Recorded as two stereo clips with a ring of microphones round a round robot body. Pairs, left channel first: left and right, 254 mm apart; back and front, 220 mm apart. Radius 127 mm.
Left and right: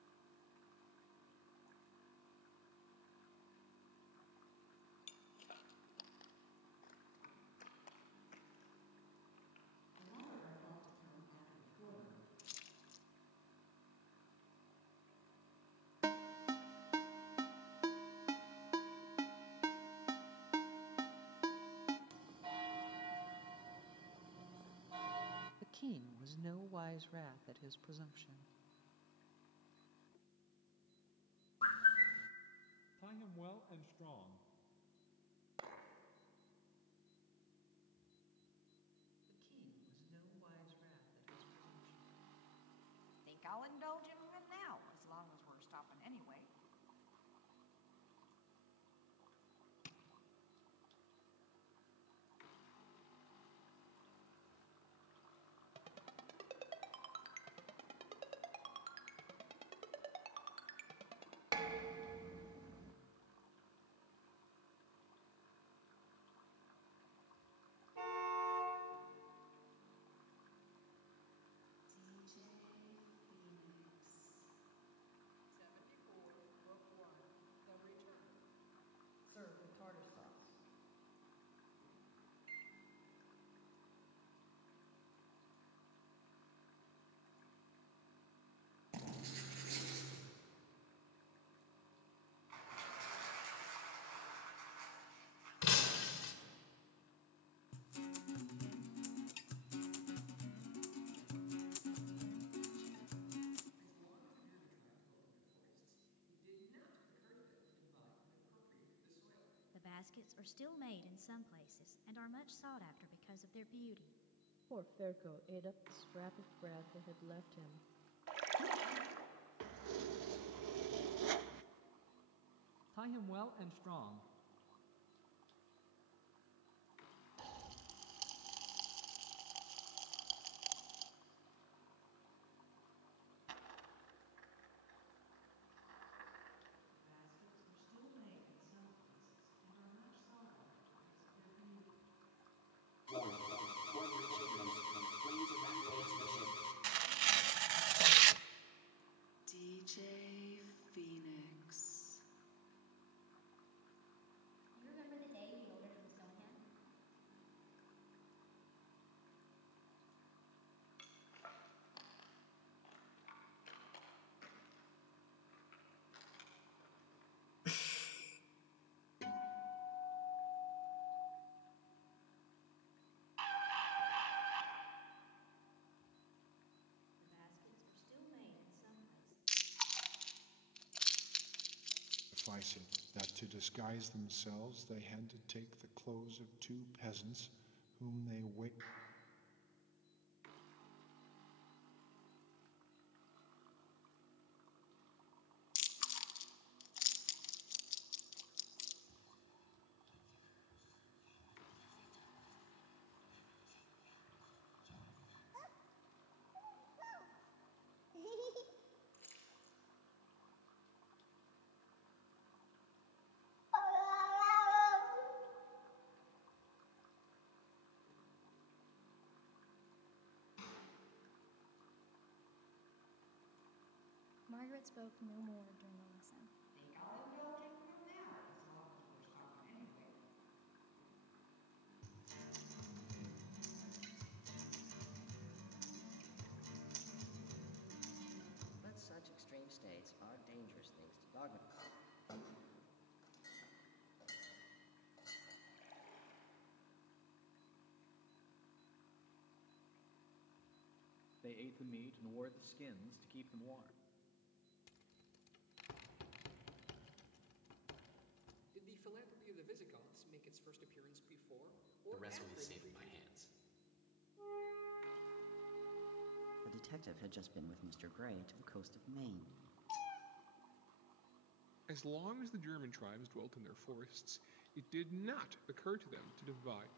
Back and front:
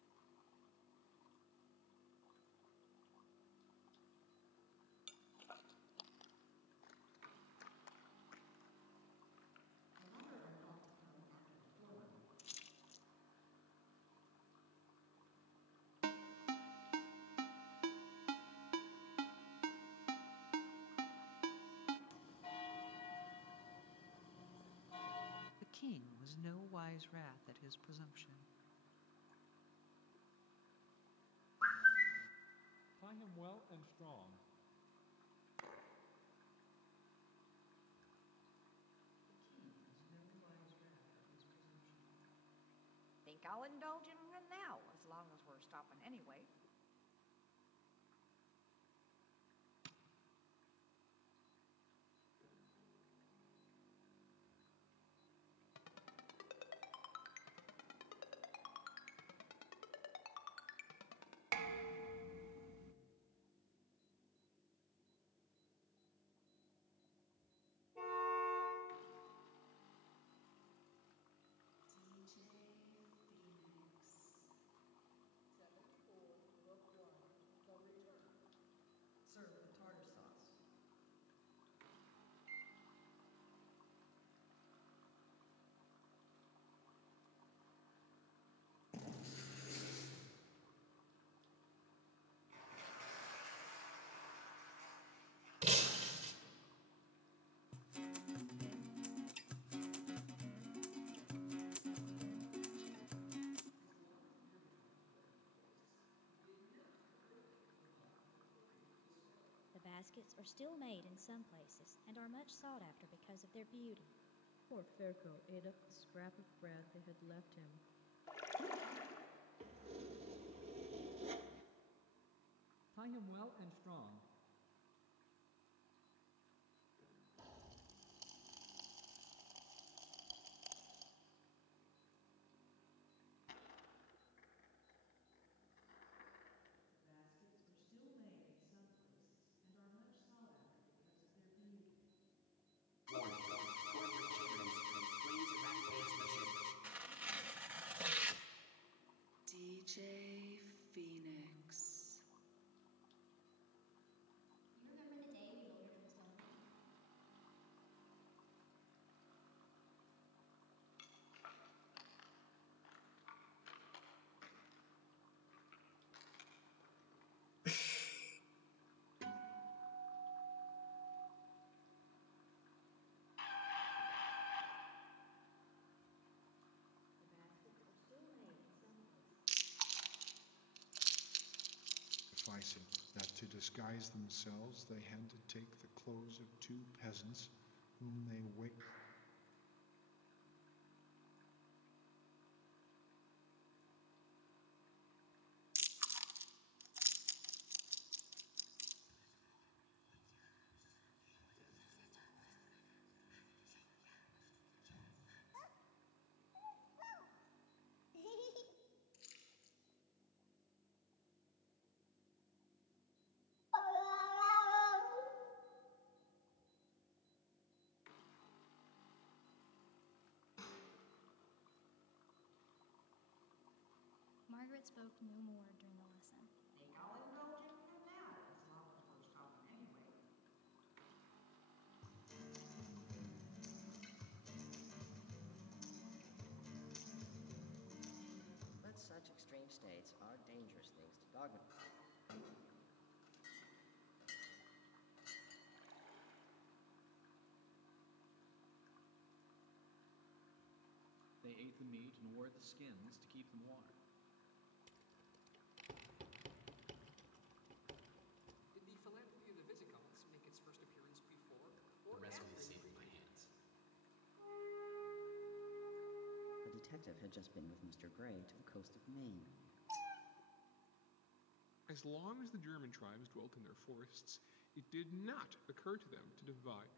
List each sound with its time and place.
5.1 s footsteps: 80° left, 1.0 m; by 11.0 s 155° left, 4 m
10.0 s a man speaking: 15° left, 9 m
12.4 s a splash: 115° left, 0.7 m
16.0 s a ringtone: 10° right, 0.8 m
22.1 s a bell: 140° right, 0.7 m
25.6 s a woman speaking: 165° right, 0.5 m
31.6 s a bird: 100° left, 0.8 m
33.0 s a man speaking: 130° left, 0.9 m
35.6 s a clap: 20° right, 3.5 m
39.3 s a woman speaking: 130° right, 5 m
43.3 s a woman speaking: 85° left, 1.4 m
49.9 s tapping: 30° left, 0.9 m
55.8 s a ringtone: 155° right, 1.6 m
61.5 s dishes clattering: 15° right, 1.1 m
68.0 s a car horn: 90° right, 8.5 m
71.9 s a woman speaking: 165° right, 8 m
75.5 s a woman speaking: 105° right, 4.5 m
79.3 s a woman speaking: 175° left, 6 m
82.5 s a microwave: 20° right, 0.8 m
88.9 s writing: 100° right, 10 m
92.5 s crushing: 65° right, 9.5 m
95.6 s breaking glass: 60° left, 2.5 m
97.7 s a guitar: 85° left, 0.7 m
103.8 s a man speaking: 45° right, 8.5 m
109.7 s a woman speaking: 120° left, 1.0 m
114.7 s a woman speaking: 160° right, 0.6 m
118.3 s a splash: 100° right, 1.7 m
119.6 s keys jangling: 70° right, 0.6 m
122.9 s a man speaking: 55° right, 0.7 m
127.4 s a pop: 80° right, 1.2 m
133.5 s a dropped coin: 125° right, 1.8 m
136.9 s a woman speaking: 110° right, 8.5 m
143.1 s an alarm: 160° left, 2 m
146.8 s tearing paper: 85° right, 0.5 m
149.5 s a woman speaking: 45° left, 1.8 m
154.8 s a woman speaking: 5° right, 7.5 m
161.0 s footsteps: 175° left, 4.5 m; by 167.3 s 135° left, 9.5 m
167.7 s breathing: 130° left, 0.6 m
169.2 s a guitar: 35° left, 2.5 m
173.4 s a scream: 125° right, 7 m
177.2 s a woman speaking: 80° right, 2.5 m
179.5 s chewing: 5° left, 1.4 m
182.3 s a man speaking: 145° right, 1.0 m
188.8 s a clap: 45° right, 9.5 m
195.8 s chewing: 80° left, 1.3 m
199.1 s whispering: 160° left, 5.5 m
205.5 s a child speaking: 170° right, 0.8 m
209.1 s a splash: 170° left, 4 m
213.7 s a scream: 110° left, 1.8 m
220.6 s a snare drum: 105° left, 5 m
224.5 s a woman speaking: 170° right, 1.0 m
226.8 s a woman speaking: 30° left, 8.5 m
232.0 s a guitar: 90° right, 3.5 m
238.8 s a man speaking: 140° left, 2 m
241.7 s a clink: 165° left, 4 m
245.7 s a splash: 30° left, 6.5 m
251.4 s a man speaking: 5° left, 1.2 m
254.9 s a rattle: 55° left, 1.6 m
258.7 s a man speaking: 150° right, 2.5 m
262.1 s a man speaking: straight ahead, 3 m
264.4 s a flute: 5° left, 7.5 m
266.6 s a man speaking: 125° right, 1.1 m
269.9 s a cat meowing: 75° left, 1.5 m
271.9 s a man speaking: 145° right, 0.6 m